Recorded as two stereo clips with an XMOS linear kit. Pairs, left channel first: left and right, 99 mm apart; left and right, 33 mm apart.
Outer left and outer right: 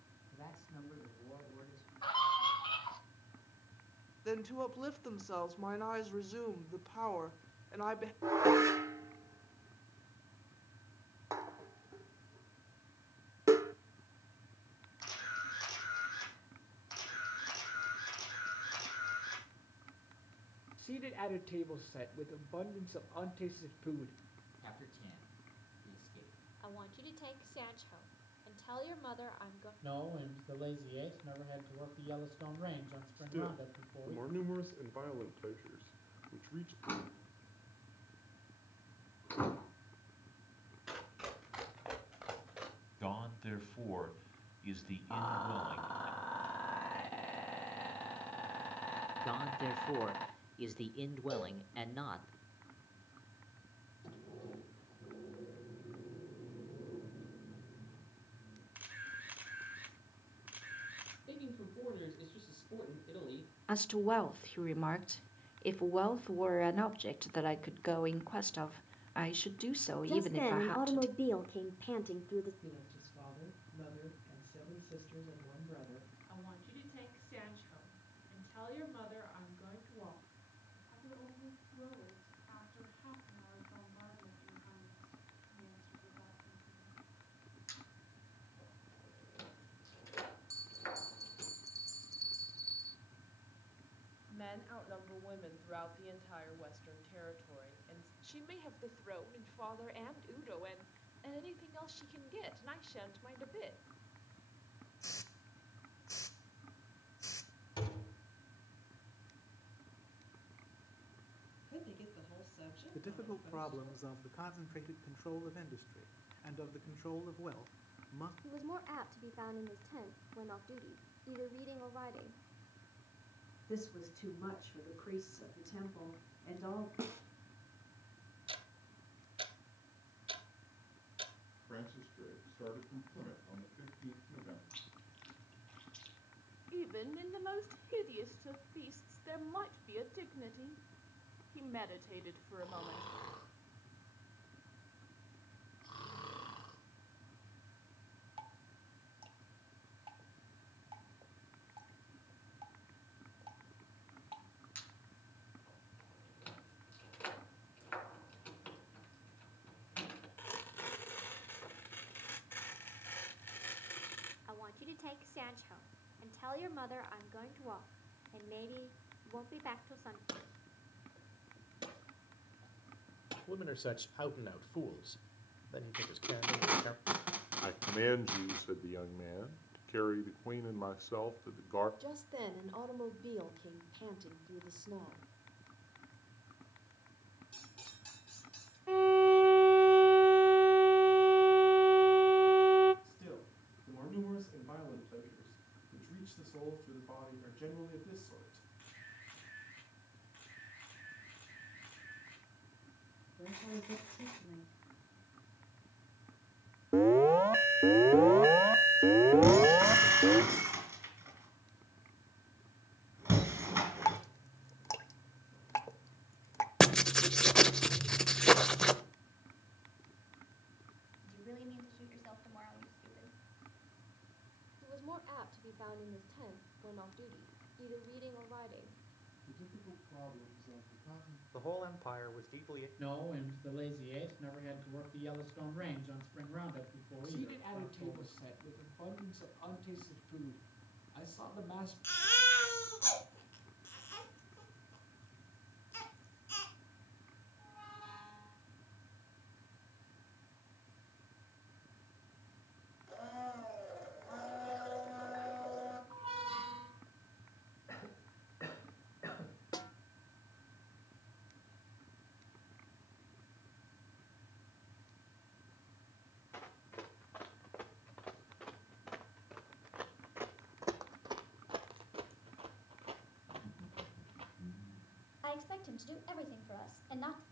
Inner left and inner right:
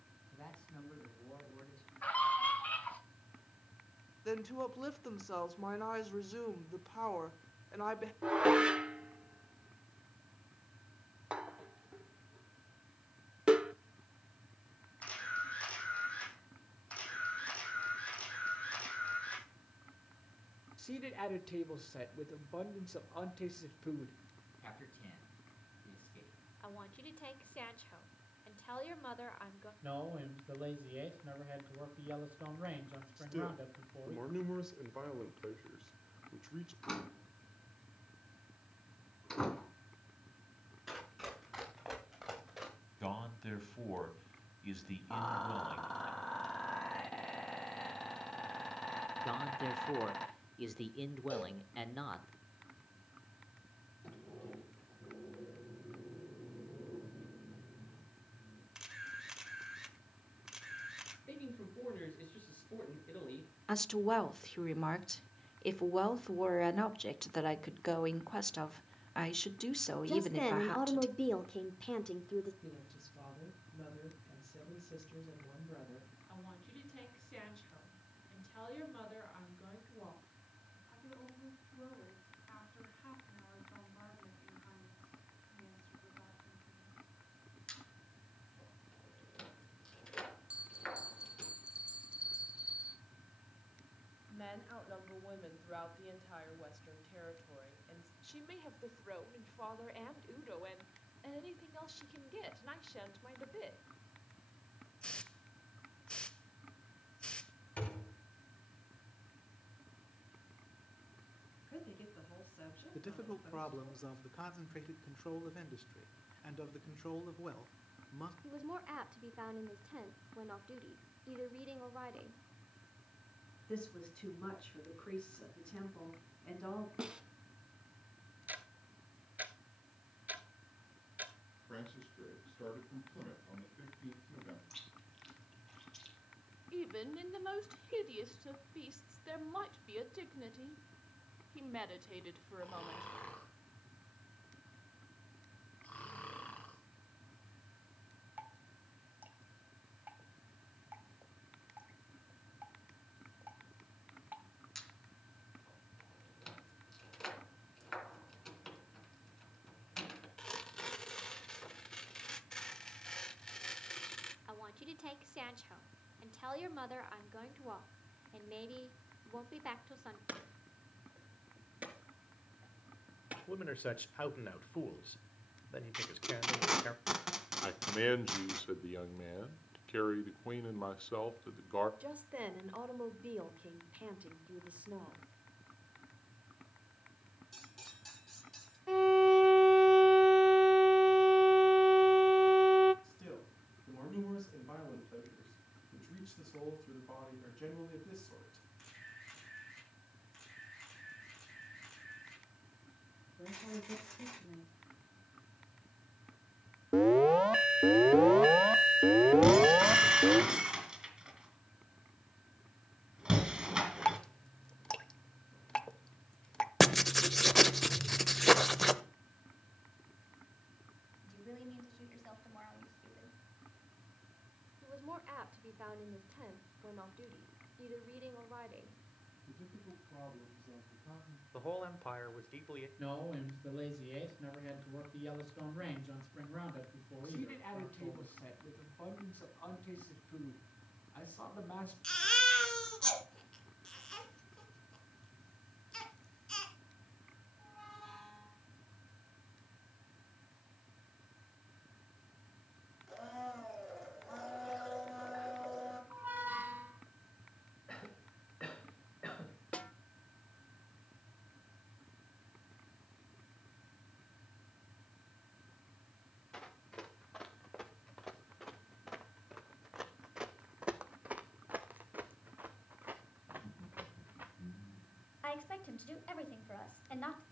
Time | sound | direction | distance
0.3 | a man speaking | 30° left (ahead or behind) | 3 m
2.0 | a scream | 55° left (ahead or behind) | 3.5 m
4.2 | a woman speaking | centre (ahead or behind) | 0.8 m
8.2 | dishes clattering | 30° right (ahead or behind) | 0.5 m
15.0 | a camera shutter | 45° left (ahead or behind) | 5.5 m
20.8 | a man speaking | 15° left (ahead or behind) | 1.0 m
24.6 | a man speaking | 55° left (ahead or behind) | 4.5 m
26.6 | a woman speaking | 45° left (ahead or behind) | 1.2 m
29.8 | a man speaking | 55° right (ahead or behind) | 2 m
33.2 | a man speaking | 15° right (ahead or behind) | 1.0 m
36.8 | a door slam | 20° left (ahead or behind) | 3 m
40.9 | running footsteps | centre (ahead or behind) | 7 m
43.0 | a man speaking | 10° left (ahead or behind) | 2 m
45.1 | a rattle | 15° left (ahead or behind) | 8 m
49.2 | a man speaking | 5° left (ahead or behind) | 0.7 m
51.3 | a cowbell | 60° left (ahead or behind) | 4 m
54.0 | a sliding door | 50° left (ahead or behind) | 9.5 m
58.8 | a camera shutter | 15° right (ahead or behind) | 1.7 m
61.3 | a man speaking | 55° left (ahead or behind) | 6 m
63.7 | a woman speaking | 15° left (ahead or behind) | 0.8 m
70.1 | a woman speaking | 20° left (ahead or behind) | 0.9 m
72.6 | a woman speaking | 15° left (ahead or behind) | 7.5 m
76.3 | a woman speaking | 20° left (ahead or behind) | 6 m
80.9 | a woman speaking | 50° left (ahead or behind) | 5 m
87.7 | a squeak | 30° left (ahead or behind) | 3.5 m
90.5 | a bell | 35° right (ahead or behind) | 1.1 m
94.3 | a woman speaking | 5° left (ahead or behind) | 2.0 m
98.2 | a woman speaking | centre (ahead or behind) | 1.4 m
105.0 | a hiss | 30° left (ahead or behind) | 0.6 m
107.8 | a thud | 50° left (ahead or behind) | 5.5 m
111.6 | a woman speaking | 75° left (ahead or behind) | 4 m
112.9 | a man speaking | 25° left (ahead or behind) | 0.9 m
118.4 | a woman speaking | 30° right (ahead or behind) | 0.8 m
123.7 | a woman speaking | 30° left (ahead or behind) | 5 m
127.0 | a snare drum | 25° right (ahead or behind) | 1.5 m
128.5 | ticking | 65° right (ahead or behind) | 1.1 m
131.7 | a man speaking | 25° left (ahead or behind) | 6 m
134.7 | chewing | 10° left (ahead or behind) | 4 m
136.7 | a woman speaking | 25° right (ahead or behind) | 1.1 m
142.6 | snoring | 50° left (ahead or behind) | 4 m
148.4 | dripping | 65° right (ahead or behind) | 1.5 m
154.8 | a squeak | 15° left (ahead or behind) | 3 m
160.4 | tearing paper | 20° left (ahead or behind) | 1.0 m
164.4 | a woman speaking | 25° right (ahead or behind) | 1.0 m
170.3 | hammering | 50° right (ahead or behind) | 3.5 m
173.5 | a man speaking | 50° left (ahead or behind) | 1.1 m
175.9 | tape being pulled | 15° right (ahead or behind) | 1.0 m
177.6 | a man speaking | 30° left (ahead or behind) | 0.8 m
182.0 | a woman speaking | 50° right (ahead or behind) | 1.3 m
187.5 | cutlery clinking | 10° left (ahead or behind) | 9 m
188.9 | a violin | 15° right (ahead or behind) | 0.8 m
193.0 | a man speaking | 15° left (ahead or behind) | 3.5 m
198.8 | a camera shutter | 15° left (ahead or behind) | 7 m
203.4 | a woman speaking | 20° left (ahead or behind) | 8 m
206.9 | an alarm | 25° right (ahead or behind) | 0.6 m
209.4 | breaking glass | 25° right (ahead or behind) | 4 m
214.1 | dripping | 30° left (ahead or behind) | 0.7 m
216.8 | writing | 5° left (ahead or behind) | 0.7 m
221.2 | a woman speaking | 10° left (ahead or behind) | 4 m
224.8 | a woman speaking | 50° right (ahead or behind) | 1.4 m
229.5 | a man speaking | 45° left (ahead or behind) | 8 m
231.5 | a man speaking | 35° left (ahead or behind) | 1.4 m
233.0 | a man speaking | 5° left (ahead or behind) | 6 m
237.2 | a man speaking | 60° left (ahead or behind) | 4.5 m
242.0 | a baby crying | 25° left (ahead or behind) | 2.5 m
247.6 | a squeak | 10° left (ahead or behind) | 1.9 m
253.1 | a blender | centre (ahead or behind) | 5.5 m
256.1 | a squeak | 75° right (ahead or behind) | 1.2 m
257.9 | a cough | 30° left (ahead or behind) | 2.5 m
259.7 | a snare drum | 40° left (ahead or behind) | 0.9 m
266.5 | running footsteps | 25° left (ahead or behind) | 2.5 m
273.5 | laughter | 40° left (ahead or behind) | 5 m
275.4 | a woman speaking | 45° left (ahead or behind) | 2 m